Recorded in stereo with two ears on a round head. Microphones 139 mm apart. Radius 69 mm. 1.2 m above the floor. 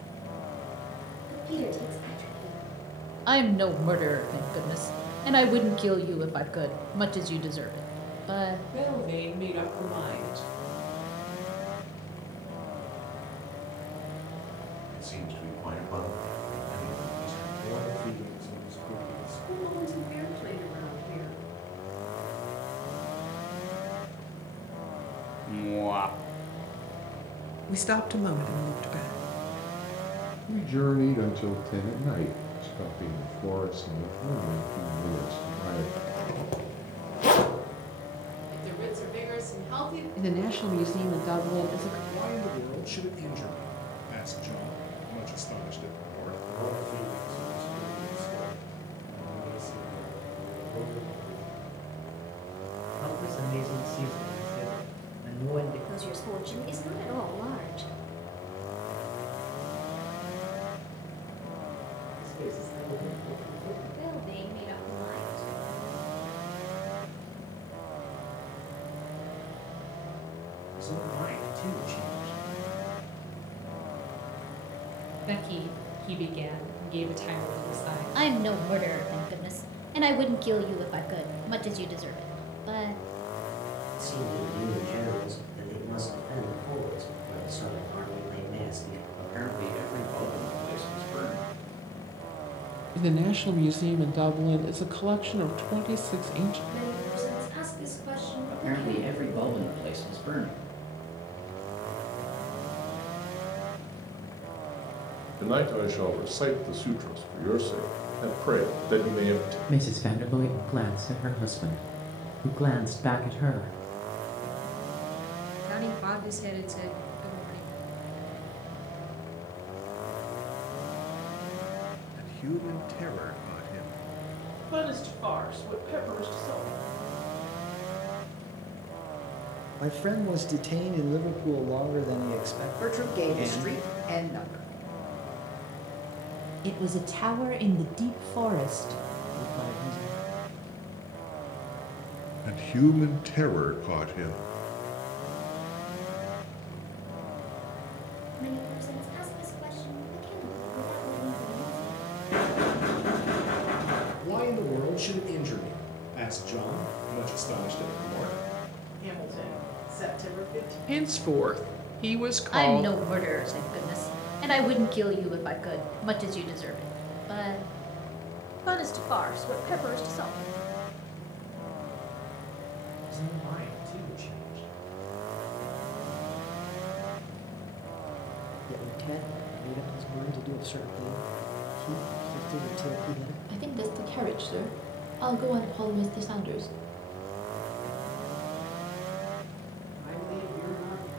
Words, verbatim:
Peter takes atropine. I am no murderer, thank goodness. And I wouldn't kill you if I could, much as you deserve it. But... Belvane made up her mind. It seems to be quite above. I mean, these are feelings in this group. School owns an airplane around here. Mwah. We stopped a moment and looked back. We journeyed until ten at night, stopping in the forest and returning a few minutes to ride. If the roots are vigorous and healthy, the National Museum in Dublin is a... Why in the world should it injure me? Asked John, much astonished at the report. Countless amazing seasons, and no one... Because your fortune is not at all large. Belvane made up her mind. So mine too changed. Becky, he began, and gave a tiny little sigh. I'm no murderer, thank goodness, and I wouldn't kill you if I could, much as you deserve it. But it seemed to the Union generals that they must defend the forts where the Southern Army lay massed. Apparently, every boat in the place was burned. The National Museum in Dublin is a collection of twenty-six ancient... Many persons ask this question. Apparently every bulb in the place was burned. Tonight I shall recite the sutras for your sake, and pray that you may have... Missus Vanderbilt glanced at her husband, who glanced back at her. Johnny bobbed his head and said, "Good morning." Human terror caught him. Lettuce to farce, what peppers to salt. My friend was detained in Liverpool longer than he expected. Bertram gave his street and number. It was a tower in the deep forest, replied Husband. And human terror caught him. Many persons ask this question without letting Why in the world should it injure me? Asked John, much astonished at the remark. Hamilton, September fifteenth. Henceforth, he was called... I'm no murderer, thank goodness. And I wouldn't kill you if I could, much as you deserve it. But... fun is to farce, what pepper is to salt. His own mind, too, changed. Yet when Ted made up his mind to do a certain thing, he persisted until he left. I think that's the carriage, sir. I'll go and call Mister Saunders.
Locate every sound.
1.3 s a woman speaking: 30° right (ahead or behind), 4 m
3.3 s a woman speaking: 25° right (ahead or behind), 0.6 m
8.7 s a woman speaking: 35° right (ahead or behind), 1.9 m
14.9 s a man speaking: 5° left (ahead or behind), 3.5 m
17.6 s a man speaking: 50° left (ahead or behind), 1.2 m
19.5 s a woman speaking: 75° left (ahead or behind), 1.9 m
25.5 s a man speaking: 10° left (ahead or behind), 0.8 m
27.7 s a woman speaking: 65° left (ahead or behind), 0.8 m
30.5 s a man speaking: 25° left (ahead or behind), 0.6 m
36.0 s a zipper: 50° left (ahead or behind), 1.0 m
38.5 s a woman speaking: 45° right (ahead or behind), 3 m
40.2 s a woman speaking: 5° left (ahead or behind), 1.1 m
42.1 s a man speaking: 65° left (ahead or behind), 1.2 m
46.5 s a man speaking: 45° right (ahead or behind), 3.5 m
53.0 s a man speaking: 5° left (ahead or behind), 4 m
55.9 s a woman speaking: 5° right (ahead or behind), 1.6 m
62.2 s a man speaking: 50° right (ahead or behind), 3.5 m
64.0 s a woman speaking: 60° left (ahead or behind), 1.1 m
70.8 s a man speaking: 65° left (ahead or behind), 2 m
75.3 s a woman speaking: 50° right (ahead or behind), 1.4 m
78.2 s a woman speaking: 40° right (ahead or behind), 0.6 m
83.9 s a man speaking: 55° right (ahead or behind), 4.5 m
89.2 s a man speaking: 15° right (ahead or behind), 2.5 m
93.0 s a woman speaking: 35° right (ahead or behind), 0.7 m
96.7 s a woman speaking: 45° right (ahead or behind), 3 m
98.5 s a man speaking: 40° right (ahead or behind), 1.1 m
105.4 s a man speaking: 25° right (ahead or behind), 0.9 m
109.7 s a woman speaking: 15° left (ahead or behind), 0.7 m
115.7 s a woman speaking: 75° right (ahead or behind), 1.1 m
122.2 s a man speaking: 65° left (ahead or behind), 0.6 m
124.7 s a woman speaking: 30° right (ahead or behind), 2 m
129.8 s a man speaking: 40° right (ahead or behind), 0.7 m
132.8 s a man speaking: 20° left (ahead or behind), 1.2 m
136.6 s a man speaking: 25° right (ahead or behind), 0.5 m
142.4 s a man speaking: 55° left (ahead or behind), 0.6 m
148.4 s a woman speaking: 40° left (ahead or behind), 1.5 m
152.3 s knocking: 45° left (ahead or behind), 1.1 m
154.2 s a man speaking: 60° left (ahead or behind), 1.8 m
159.0 s a woman speaking: 15° right (ahead or behind), 3.5 m
160.9 s a woman speaking: 5° right (ahead or behind), 0.7 m
162.5 s a woman speaking: 5° right (ahead or behind), 1.3 m
168.7 s a woman speaking: 20° left (ahead or behind), 0.8 m
173.1 s a man speaking: 25° right (ahead or behind), 4.5 m
178.7 s a man speaking: 35° left (ahead or behind), 0.7 m
183.5 s a woman speaking: 35° right (ahead or behind), 1.0 m
189.9 s a man speaking: 50° right (ahead or behind), 4 m